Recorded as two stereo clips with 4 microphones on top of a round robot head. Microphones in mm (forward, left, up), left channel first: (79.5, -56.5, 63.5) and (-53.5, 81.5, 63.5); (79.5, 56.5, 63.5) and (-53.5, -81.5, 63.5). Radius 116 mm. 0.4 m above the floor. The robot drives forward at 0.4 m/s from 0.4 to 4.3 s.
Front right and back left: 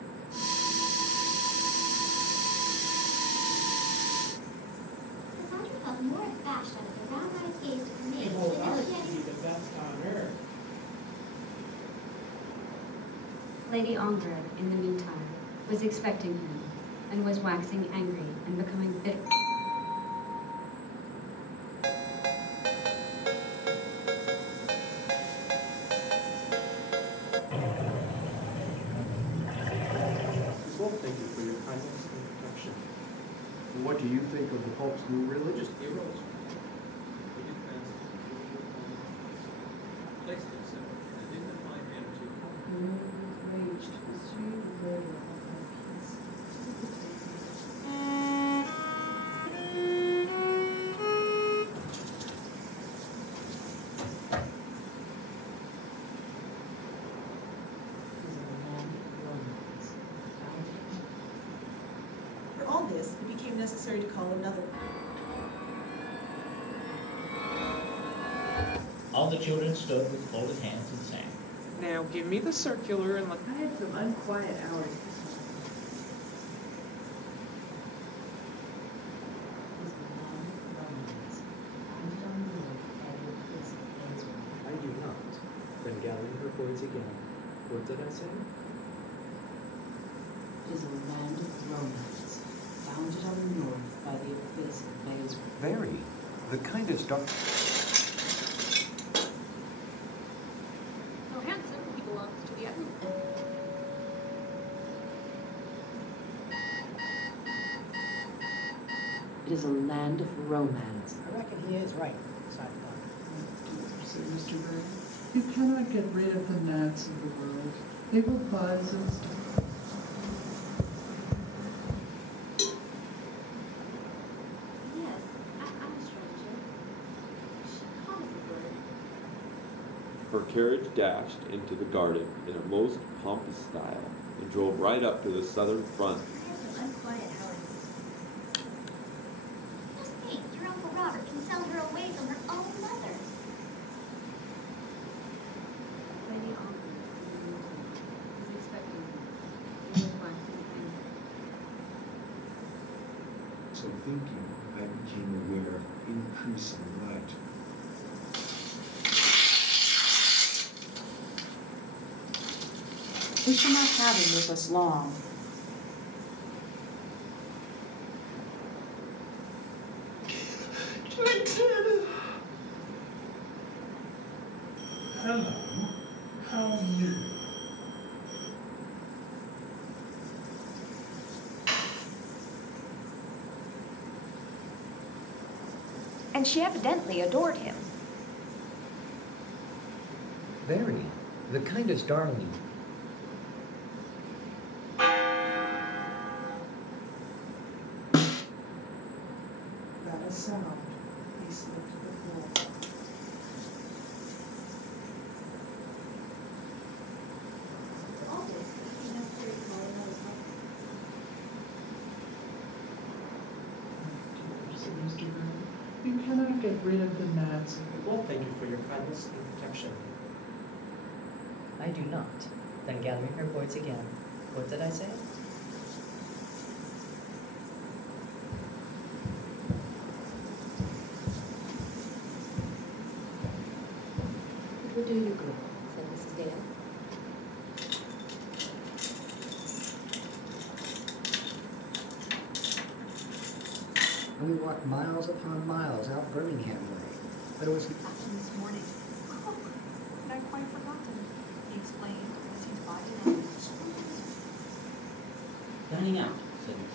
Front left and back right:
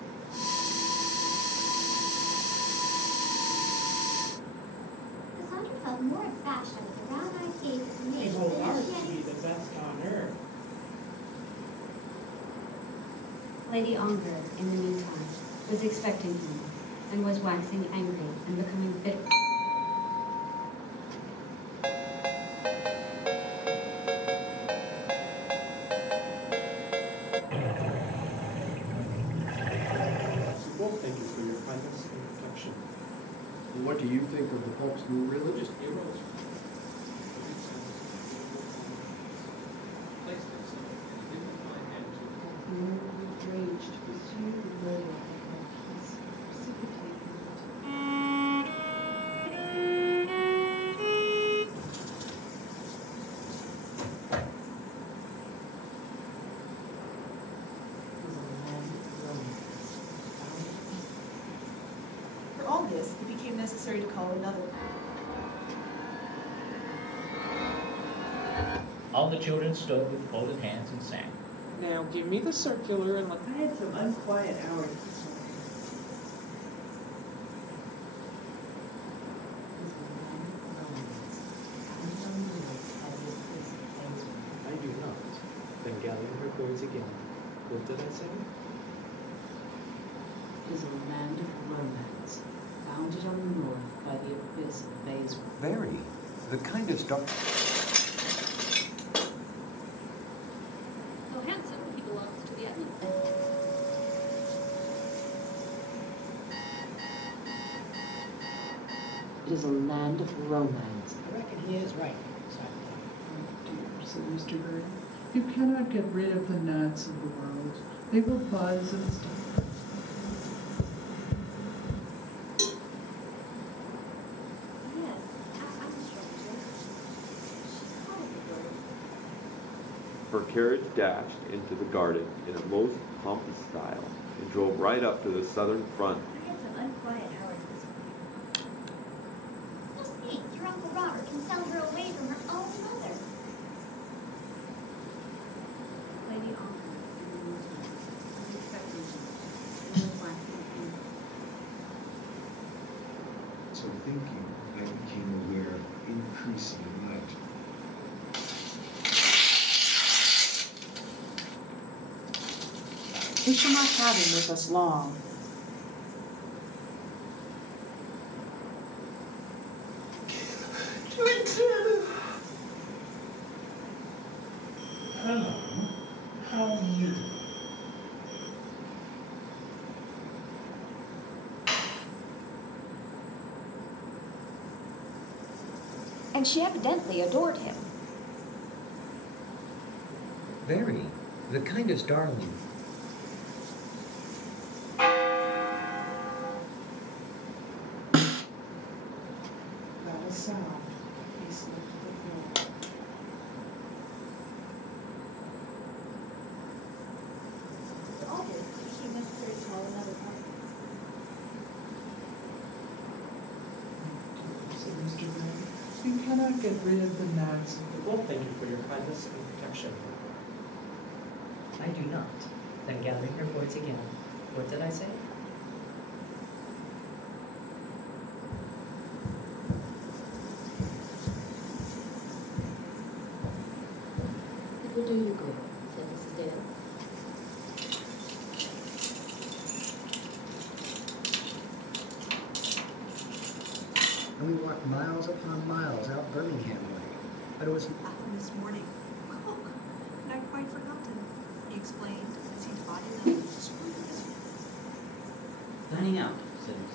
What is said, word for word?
People are to be the best on earth. Lady Ongar, in the meantime, was expecting him, and was waxing angry and becoming bitter. Well, thank you for your kindness and affection. And what do you think of the Pope's new religious heroes? It became necessary to call another. All the children stood with folded hands and sang. Now give me the circular and let. I had some unquiet hours this morning. I do not. Then gathering her coins again. What did I say? Is a land of romance. Founded on the north by the abyss of Bays. Very. The kindest doctor. So handsome, he belongs to the island. It is a land of romance. I reckon he is right, Cyclops. Said Mister Bird, you cannot get rid of the gnats of the world. They will buzz and sting. Her carriage dashed into the garden in a most pompous style and drove right up to the southern front. I had some unquiet hours this morning. Just think, your Uncle Robert can sell her away from her own mother. Lady Ongar was expecting him. So thinking, I became aware of increasing light. We shall not have him with us long. Hello, how are you? And she evidently adored him. Very. The kindest darling. Sound. He slipped to the floor. For all this, it became necessary to call another party. Said Mister Bird, you cannot get rid of the gnats. Well, thank you for your kindness and protection. I do not. Then gathering her voice again. What did I say? It will do you good, said Missus Dale. And we walked miles upon miles out Birmingham way. But it was happened this morning. Cook! And I've quite forgotten, he explained as he divided and screwed. Dining out, said Missus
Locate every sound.
5.3 s a woman speaking: 150° left, 4 m
8.2 s a woman speaking: straight behind, 2 m
13.7 s a woman speaking: 105° left, 3 m
19.3 s a bell: 125° right, 3 m
21.8 s a ringtone: 145° left, 0.7 m
27.5 s breathing: 105° right, 1.9 m
30.6 s a man speaking: 150° right, 1.5 m
33.7 s a man speaking: 85° left, 3.5 m
35.8 s a man speaking: 140° left, 4.5 m
42.4 s a woman speaking: 165° right, 3.5 m
47.8 s a violin: 100° right, 0.9 m
51.8 s a drawer: 145° left, 5.5 m
58.2 s a woman speaking: 130° left, 3 m
60.9 s a snare drum: 145° left, 1.6 m
62.6 s a woman speaking: 140° left, 2.5 m
64.7 s a chime: 145° left, 5.5 m
69.1 s a man speaking: 95° right, 2 m
71.8 s a woman speaking: 140° right, 1.1 m
73.5 s a woman speaking: 175° left, 4 m
79.8 s a woman speaking: 160° right, 6 m
84.6 s a man speaking: 110° right, 1.2 m
90.7 s a woman speaking: 160° right, 3 m
95.6 s a man speaking: straight ahead, 1.1 m
97.3 s dishes clattering: 130° left, 1.4 m
101.3 s a woman speaking: 30° left, 1.2 m
103.0 s a guitar: 165° left, 3 m
106.5 s an alarm clock: 175° right, 4 m
109.5 s a woman speaking: 120° right, 1.1 m
111.2 s a man speaking: 60° left, 1.3 m
113.3 s a woman speaking: 140° left, 5.5 m
118.3 s tapping: 60° left, 0.9 m
122.6 s a cowbell: 70° right, 1.4 m
124.8 s a woman speaking: 130° left, 4.5 m
130.3 s a man speaking: 115° left, 0.8 m
136.3 s a woman speaking: 170° left, 5 m
138.5 s a crack: 65° right, 0.9 m
140.0 s a woman speaking: 95° left, 2.5 m
146.2 s a woman speaking: 135° left, 6 m
149.9 s a snare drum: 70° left, 1.4 m
153.7 s a man speaking: 80° left, 4 m
158.3 s tearing paper: 140° left, 2 m
163.5 s a woman speaking: 95° right, 0.9 m
170.3 s a sneeze: 150° left, 5 m
174.8 s a man speaking: 170° left, 2.5 m
181.7 s a clap: 135° left, 3.5 m
186.3 s a woman speaking: 25° left, 1.2 m
190.7 s a man speaking: 70° left, 2 m
195.0 s a bell: 130° left, 5 m
198.1 s a snare drum: 120° right, 1.0 m
200.0 s a woman speaking: straight behind, 3 m
202.6 s a dropped coin: 110° left, 1.0 m
208.2 s a woman speaking: 160° left, 3 m
214.0 s a woman speaking: 145° right, 2.0 m
217.9 s a man speaking: 175° left, 2 m
221.8 s a man speaking: 90° left, 2.5 m
228.5 s tapping: 75° left, 2.5 m
234.8 s a woman speaking: 110° left, 1.9 m
237.8 s keys jangling: 85° right, 2.5 m
244.4 s a man speaking: 75° left, 2 m
248.0 s a woman speaking: 130° right, 3.5 m
253.2 s a whoosh: 150° right, 0.9 m
255.9 s a man speaking: 75° left, 3 m